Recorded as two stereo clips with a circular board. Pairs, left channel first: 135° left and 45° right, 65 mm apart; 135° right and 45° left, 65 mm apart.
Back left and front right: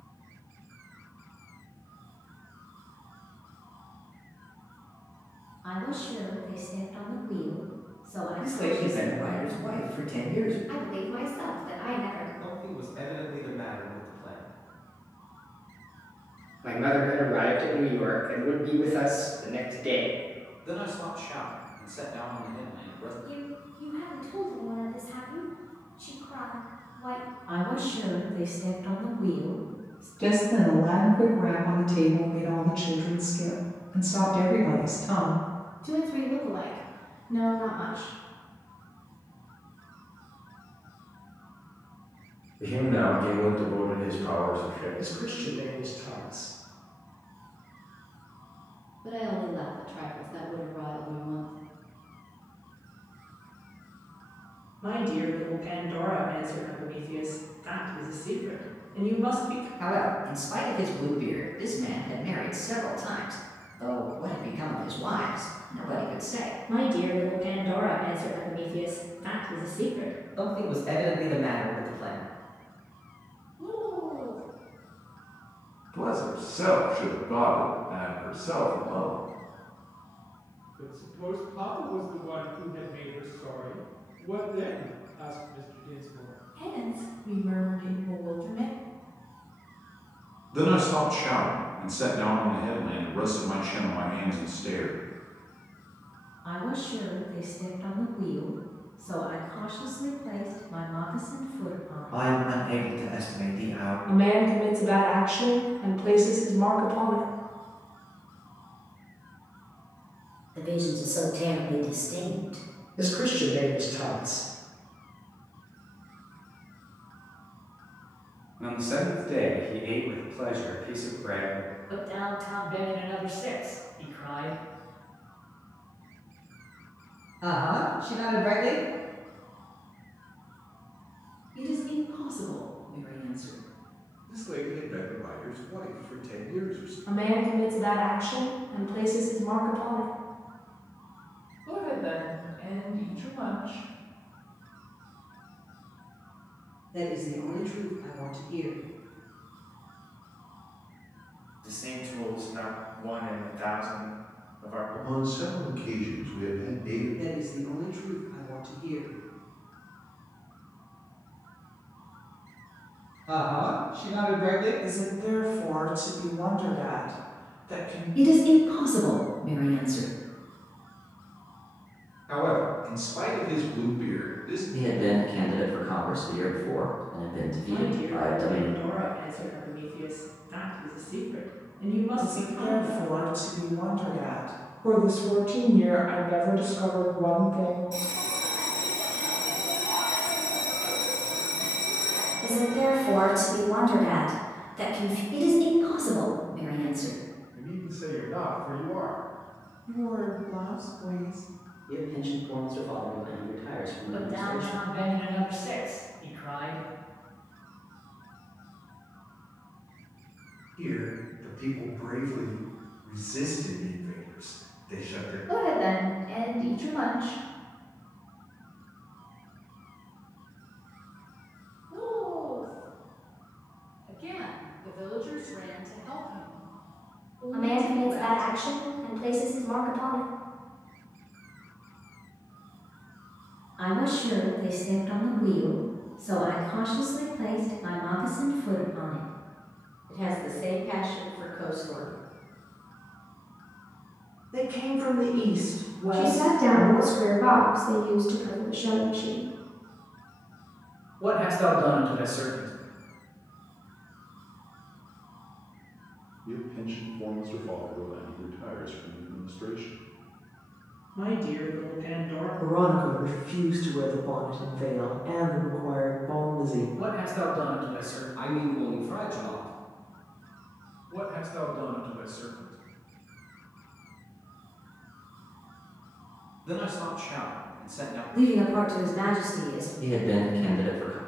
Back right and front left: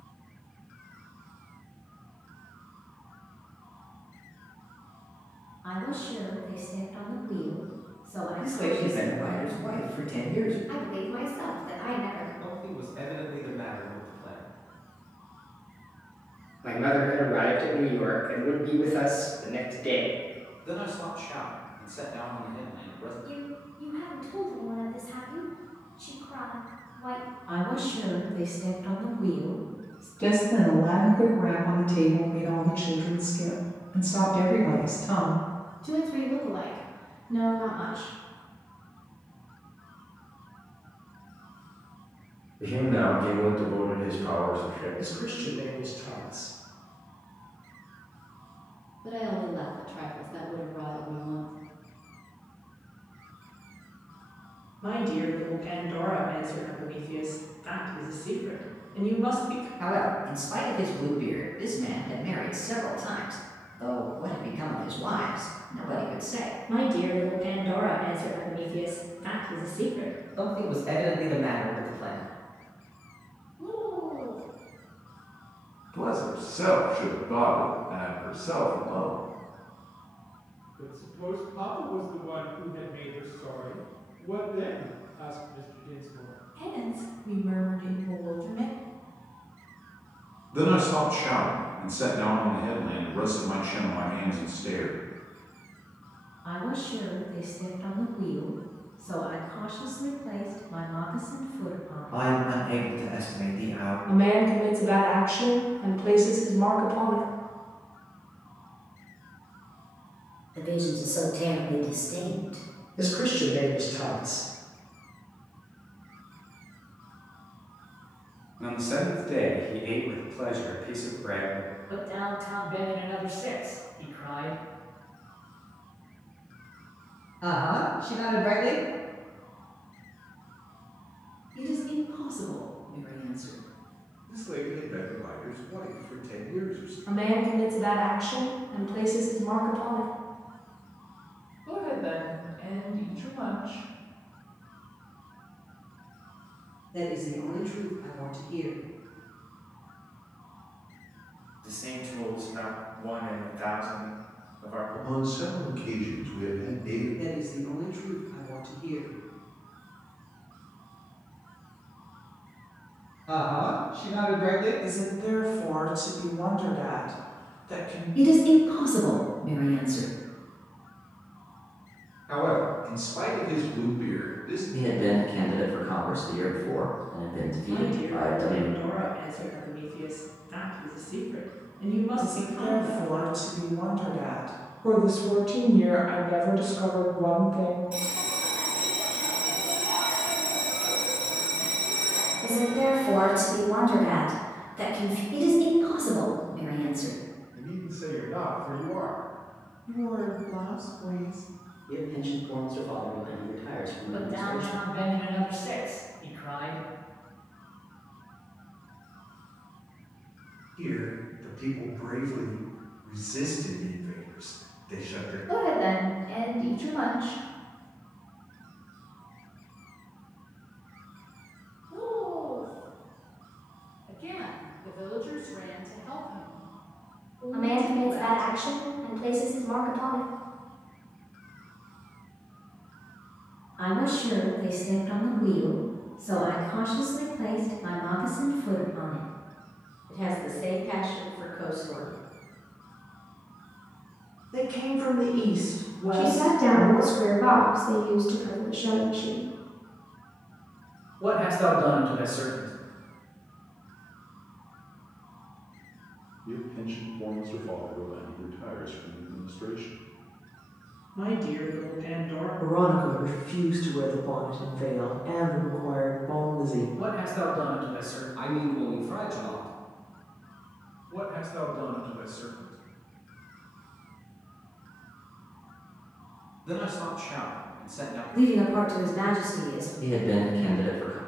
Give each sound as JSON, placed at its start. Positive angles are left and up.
{"t": 5.6, "sound": "a woman speaking", "azimuth_deg": -165, "distance_m": 1.1}
{"t": 8.4, "sound": "a man speaking", "azimuth_deg": -175, "distance_m": 1.1}
{"t": 10.7, "sound": "a woman speaking", "azimuth_deg": -155, "distance_m": 1.4}
{"t": 12.4, "sound": "a man speaking", "azimuth_deg": 90, "distance_m": 1.7}
{"t": 16.6, "sound": "a man speaking", "azimuth_deg": -90, "distance_m": 1.2}
{"t": 20.6, "sound": "a man speaking", "azimuth_deg": -165, "distance_m": 1.8}
{"t": 23.2, "sound": "a woman speaking", "azimuth_deg": 150, "distance_m": 1.2}
{"t": 27.5, "sound": "a woman speaking", "azimuth_deg": -35, "distance_m": 1.3}
{"t": 30.2, "sound": "a woman speaking", "azimuth_deg": -155, "distance_m": 1.1}
{"t": 35.8, "sound": "a woman speaking", "azimuth_deg": 150, "distance_m": 1.8}
{"t": 42.6, "sound": "a man speaking", "azimuth_deg": 105, "distance_m": 1.7}
{"t": 45.0, "sound": "a man speaking", "azimuth_deg": 80, "distance_m": 1.8}
{"t": 49.0, "sound": "a woman speaking", "azimuth_deg": -80, "distance_m": 1.8}
{"t": 54.8, "sound": "a woman speaking", "azimuth_deg": -60, "distance_m": 1.5}
{"t": 59.8, "sound": "a man speaking", "azimuth_deg": 30, "distance_m": 1.1}
{"t": 66.7, "sound": "a woman speaking", "azimuth_deg": -25, "distance_m": 1.7}
{"t": 70.4, "sound": "a man speaking", "azimuth_deg": 75, "distance_m": 1.6}
{"t": 73.6, "sound": "a woman speaking", "azimuth_deg": -110, "distance_m": 1.0}
{"t": 75.9, "sound": "a man speaking", "azimuth_deg": 175, "distance_m": 1.1}
{"t": 80.8, "sound": "a woman speaking", "azimuth_deg": -140, "distance_m": 1.5}
{"t": 86.5, "sound": "a woman speaking", "azimuth_deg": 10, "distance_m": 1.8}
{"t": 90.5, "sound": "a man speaking", "azimuth_deg": 40, "distance_m": 1.2}
{"t": 96.4, "sound": "a woman speaking", "azimuth_deg": -175, "distance_m": 1.1}
{"t": 102.1, "sound": "a man speaking", "azimuth_deg": 35, "distance_m": 1.9}
{"t": 104.1, "sound": "a woman speaking", "azimuth_deg": 25, "distance_m": 2.0}
{"t": 110.5, "sound": "a woman speaking", "azimuth_deg": -90, "distance_m": 1.4}
{"t": 113.0, "sound": "a man speaking", "azimuth_deg": -65, "distance_m": 1.6}
{"t": 118.6, "sound": "a man speaking", "azimuth_deg": -55, "distance_m": 1.1}
{"t": 121.9, "sound": "a man speaking", "azimuth_deg": 50, "distance_m": 1.6}
{"t": 127.4, "sound": "a woman speaking", "azimuth_deg": -80, "distance_m": 1.9}
{"t": 131.6, "sound": "a woman speaking", "azimuth_deg": -165, "distance_m": 1.2}
{"t": 134.3, "sound": "a man speaking", "azimuth_deg": 35, "distance_m": 1.2}
{"t": 137.1, "sound": "a woman speaking", "azimuth_deg": 140, "distance_m": 1.4}
{"t": 141.7, "sound": "a woman speaking", "azimuth_deg": 115, "distance_m": 1.5}
{"t": 146.9, "sound": "a woman speaking", "azimuth_deg": -170, "distance_m": 1.8}
{"t": 151.6, "sound": "a man speaking", "azimuth_deg": 0, "distance_m": 1.7}
{"t": 154.9, "sound": "a man speaking", "azimuth_deg": 165, "distance_m": 1.6}
{"t": 157.2, "sound": "a woman speaking", "azimuth_deg": -90, "distance_m": 1.6}
{"t": 163.3, "sound": "a woman speaking", "azimuth_deg": -70, "distance_m": 1.6}
{"t": 164.8, "sound": "a woman speaking", "azimuth_deg": -50, "distance_m": 1.8}
{"t": 168.2, "sound": "a woman speaking", "azimuth_deg": -170, "distance_m": 1.1}
{"t": 172.3, "sound": "a man speaking", "azimuth_deg": -160, "distance_m": 1.7}
{"t": 174.7, "sound": "a man speaking", "azimuth_deg": -160, "distance_m": 1.8}
{"t": 177.7, "sound": "a woman speaking", "azimuth_deg": -40, "distance_m": 1.4}
{"t": 182.2, "sound": "a woman speaking", "azimuth_deg": 135, "distance_m": 1.1}
{"t": 184.8, "sound": "a woman speaking", "azimuth_deg": -40, "distance_m": 1.2}
{"t": 187.9, "sound": "a bell", "azimuth_deg": 115, "distance_m": 0.8}
{"t": 192.4, "sound": "a woman speaking", "azimuth_deg": 45, "distance_m": 1.4}
{"t": 195.3, "sound": "a woman speaking", "azimuth_deg": 30, "distance_m": 1.5}
{"t": 197.5, "sound": "a man speaking", "azimuth_deg": 70, "distance_m": 1.9}
{"t": 199.9, "sound": "a woman speaking", "azimuth_deg": 0, "distance_m": 1.5}
{"t": 201.9, "sound": "a man speaking", "azimuth_deg": 180, "distance_m": 1.4}
{"t": 204.1, "sound": "a man speaking", "azimuth_deg": -110, "distance_m": 1.7}
{"t": 210.8, "sound": "a man speaking", "azimuth_deg": 160, "distance_m": 1.4}
{"t": 215.5, "sound": "a woman speaking", "azimuth_deg": -175, "distance_m": 1.4}
{"t": 221.9, "sound": "a woman speaking", "azimuth_deg": -100, "distance_m": 1.4}
{"t": 227.5, "sound": "a woman speaking", "azimuth_deg": 70, "distance_m": 1.6}
{"t": 233.8, "sound": "a woman speaking", "azimuth_deg": -150, "distance_m": 1.6}
{"t": 240.1, "sound": "a woman speaking", "azimuth_deg": 165, "distance_m": 1.2}
{"t": 244.5, "sound": "a woman speaking", "azimuth_deg": -55, "distance_m": 1.9}
{"t": 246.1, "sound": "a woman speaking", "azimuth_deg": -10, "distance_m": 1.7}
{"t": 251.2, "sound": "a man speaking", "azimuth_deg": 40, "distance_m": 1.5}
{"t": 256.4, "sound": "a man speaking", "azimuth_deg": -85, "distance_m": 1.8}
{"t": 261.1, "sound": "a woman speaking", "azimuth_deg": 150, "distance_m": 1.8}
{"t": 262.6, "sound": "a woman speaking", "azimuth_deg": -85, "distance_m": 1.1}
{"t": 267.0, "sound": "a man speaking", "azimuth_deg": -10, "distance_m": 1.4}
{"t": 268.4, "sound": "a man speaking", "azimuth_deg": 135, "distance_m": 1.1}
{"t": 271.1, "sound": "a man speaking", "azimuth_deg": -10, "distance_m": 1.5}
{"t": 276.6, "sound": "a man speaking", "azimuth_deg": 0, "distance_m": 1.0}
{"t": 278.3, "sound": "a woman speaking", "azimuth_deg": -120, "distance_m": 1.7}
{"t": 280.0, "sound": "a man speaking", "azimuth_deg": -175, "distance_m": 1.8}